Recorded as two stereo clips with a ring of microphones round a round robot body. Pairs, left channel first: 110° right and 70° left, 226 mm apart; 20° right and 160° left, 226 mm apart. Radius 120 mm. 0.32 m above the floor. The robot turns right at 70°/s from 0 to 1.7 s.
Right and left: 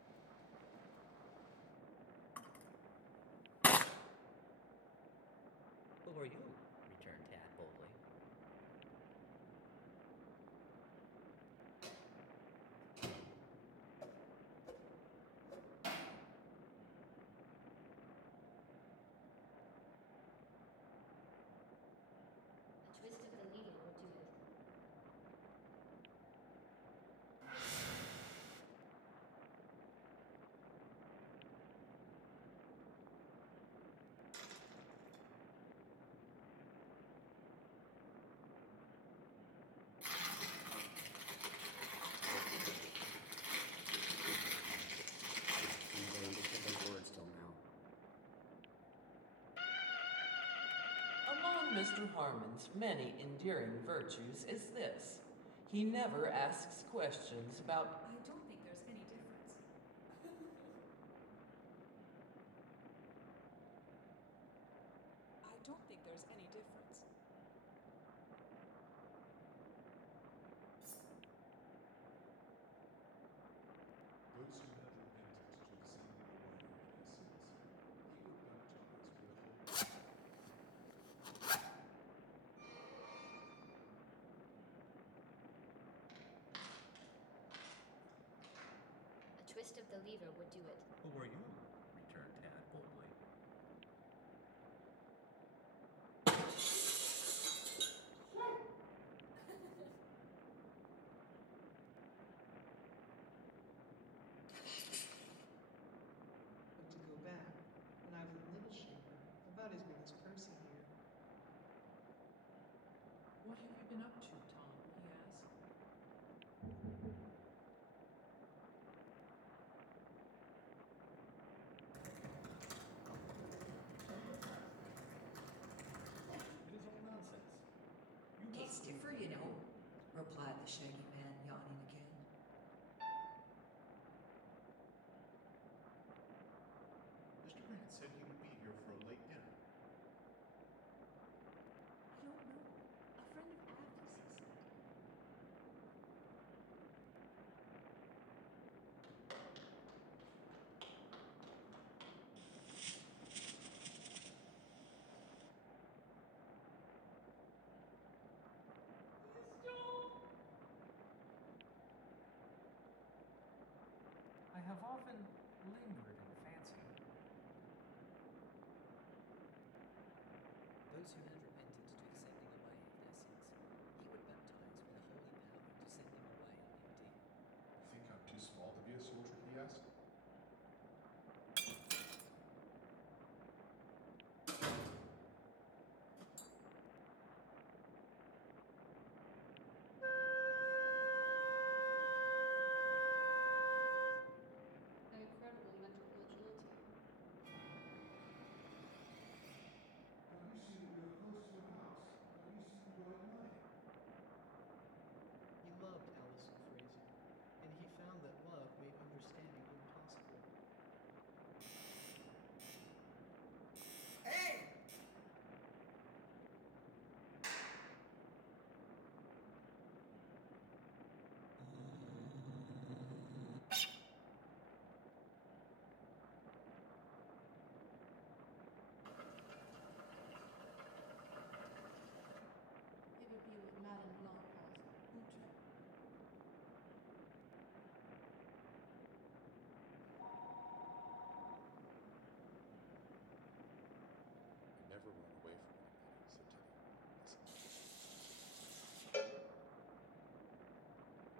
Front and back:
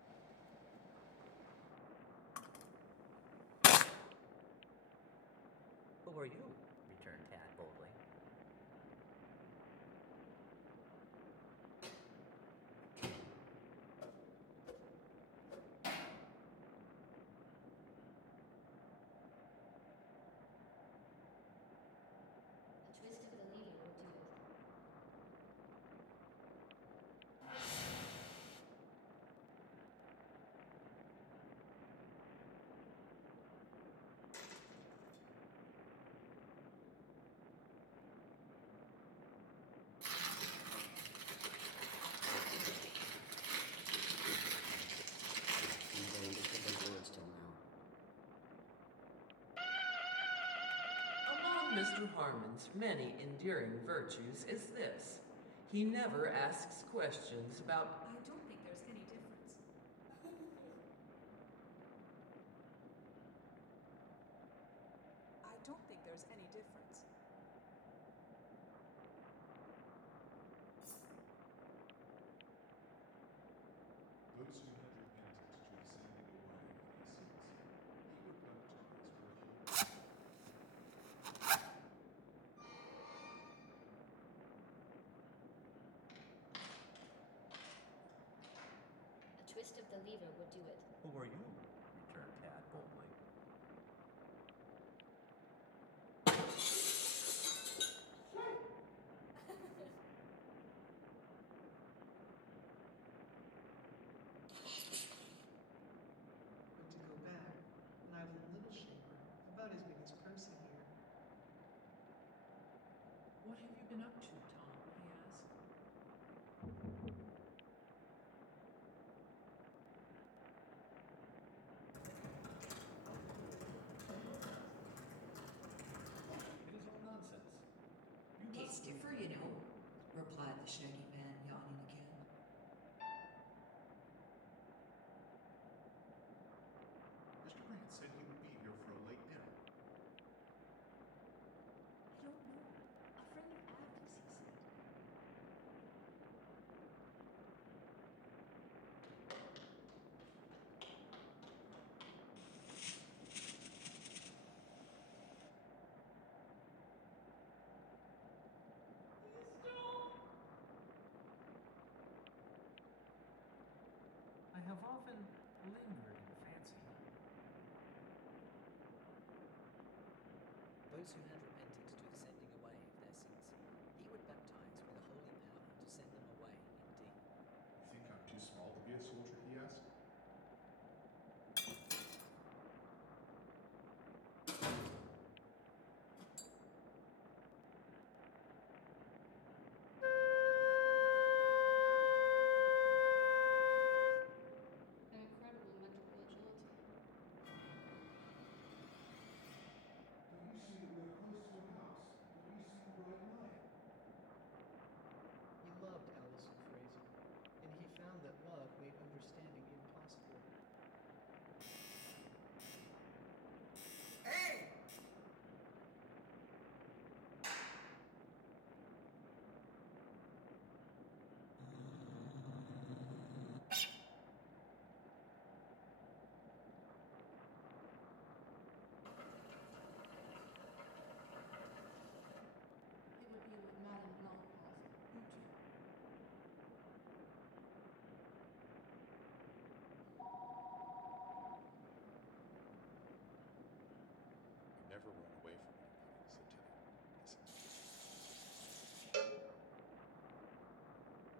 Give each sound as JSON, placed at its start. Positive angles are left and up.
{"t": 2.4, "sound": "crushing", "azimuth_deg": -30, "distance_m": 0.5}
{"t": 6.1, "sound": "a man speaking", "azimuth_deg": -130, "distance_m": 1.0}
{"t": 11.8, "sound": "a microwave", "azimuth_deg": 75, "distance_m": 3.0}
{"t": 14.0, "sound": "a whoosh", "azimuth_deg": -40, "distance_m": 1.5}
{"t": 15.8, "sound": "hammering", "azimuth_deg": 35, "distance_m": 5.0}
{"t": 22.8, "sound": "a woman speaking", "azimuth_deg": 100, "distance_m": 7.5}
{"t": 27.4, "sound": "a whoosh", "azimuth_deg": 40, "distance_m": 1.3}
{"t": 34.3, "sound": "a dropped coin", "azimuth_deg": 55, "distance_m": 2.0}
{"t": 40.0, "sound": "tearing paper", "azimuth_deg": 150, "distance_m": 2.0}
{"t": 45.9, "sound": "a man speaking", "azimuth_deg": -45, "distance_m": 1.3}
{"t": 49.6, "sound": "a scream", "azimuth_deg": -110, "distance_m": 1.7}
{"t": 51.2, "sound": "a woman speaking", "azimuth_deg": 130, "distance_m": 1.6}
{"t": 58.0, "sound": "a woman speaking", "azimuth_deg": 35, "distance_m": 4.5}
{"t": 60.1, "sound": "laughter", "azimuth_deg": 85, "distance_m": 7.0}
{"t": 65.4, "sound": "a woman speaking", "azimuth_deg": -80, "distance_m": 0.9}
{"t": 70.8, "sound": "cutlery clinking", "azimuth_deg": 60, "distance_m": 5.5}
{"t": 74.3, "sound": "a man speaking", "azimuth_deg": 100, "distance_m": 5.5}
{"t": 79.7, "sound": "a zipper", "azimuth_deg": 175, "distance_m": 0.6}
{"t": 82.6, "sound": "a squeak", "azimuth_deg": 110, "distance_m": 5.5}
{"t": 86.1, "sound": "footsteps", "azimuth_deg": 40, "distance_m": 8.0}
{"t": 89.4, "sound": "a woman speaking", "azimuth_deg": -20, "distance_m": 1.5}
{"t": 91.0, "sound": "a man speaking", "azimuth_deg": -125, "distance_m": 1.3}
{"t": 96.3, "sound": "breaking glass", "azimuth_deg": 25, "distance_m": 1.8}
{"t": 99.3, "sound": "laughter", "azimuth_deg": 65, "distance_m": 2.0}
{"t": 104.5, "sound": "a sneeze", "azimuth_deg": -145, "distance_m": 1.6}
{"t": 106.8, "sound": "a woman speaking", "azimuth_deg": 135, "distance_m": 4.5}
{"t": 113.4, "sound": "a woman speaking", "azimuth_deg": 125, "distance_m": 1.6}
{"t": 116.6, "sound": "knocking", "azimuth_deg": 45, "distance_m": 1.1}
{"t": 121.9, "sound": "typing on a keyboard", "azimuth_deg": 40, "distance_m": 4.0}
{"t": 126.6, "sound": "a man speaking", "azimuth_deg": 145, "distance_m": 5.0}
{"t": 128.5, "sound": "a woman speaking", "azimuth_deg": 105, "distance_m": 5.0}
{"t": 133.0, "sound": "a piano", "azimuth_deg": 35, "distance_m": 3.5}
{"t": 137.4, "sound": "a man speaking", "azimuth_deg": 125, "distance_m": 4.5}
{"t": 142.1, "sound": "a woman speaking", "azimuth_deg": 15, "distance_m": 3.0}
{"t": 149.0, "sound": "footsteps", "azimuth_deg": 30, "distance_m": 8.0}
{"t": 152.4, "sound": "a bird", "azimuth_deg": 30, "distance_m": 1.2}
{"t": 159.2, "sound": "crying", "azimuth_deg": 115, "distance_m": 5.0}
{"t": 164.5, "sound": "a man speaking", "azimuth_deg": -25, "distance_m": 2.0}
{"t": 170.9, "sound": "a man speaking", "azimuth_deg": -110, "distance_m": 1.2}
{"t": 177.8, "sound": "a man speaking", "azimuth_deg": 80, "distance_m": 7.0}
{"t": 181.6, "sound": "breaking glass", "azimuth_deg": 55, "distance_m": 0.8}
{"t": 184.5, "sound": "a door slam", "azimuth_deg": 45, "distance_m": 3.0}
{"t": 186.4, "sound": "tapping", "azimuth_deg": -115, "distance_m": 1.3}
{"t": 190.0, "sound": "a flute", "azimuth_deg": -35, "distance_m": 0.7}
{"t": 195.1, "sound": "a woman speaking", "azimuth_deg": 95, "distance_m": 7.5}
{"t": 197.4, "sound": "a chime", "azimuth_deg": 10, "distance_m": 1.5}
{"t": 200.3, "sound": "a man speaking", "azimuth_deg": 45, "distance_m": 6.0}
{"t": 205.6, "sound": "a man speaking", "azimuth_deg": -145, "distance_m": 1.6}
{"t": 211.6, "sound": "a doorbell", "azimuth_deg": 20, "distance_m": 5.5}
{"t": 214.2, "sound": "a shout", "azimuth_deg": 125, "distance_m": 2.5}
{"t": 217.4, "sound": "a clap", "azimuth_deg": 95, "distance_m": 2.5}
{"t": 221.6, "sound": "breathing", "azimuth_deg": 20, "distance_m": 0.6}
{"t": 223.7, "sound": "a guitar", "azimuth_deg": 110, "distance_m": 0.7}
{"t": 229.1, "sound": "boiling", "azimuth_deg": 40, "distance_m": 3.0}
{"t": 233.2, "sound": "a woman speaking", "azimuth_deg": 110, "distance_m": 7.0}
{"t": 240.0, "sound": "a phone ringing", "azimuth_deg": -90, "distance_m": 1.1}
{"t": 244.8, "sound": "a man speaking", "azimuth_deg": 60, "distance_m": 0.8}
{"t": 247.5, "sound": "a running tap", "azimuth_deg": 85, "distance_m": 7.5}
{"t": 249.1, "sound": "a cowbell", "azimuth_deg": 165, "distance_m": 0.8}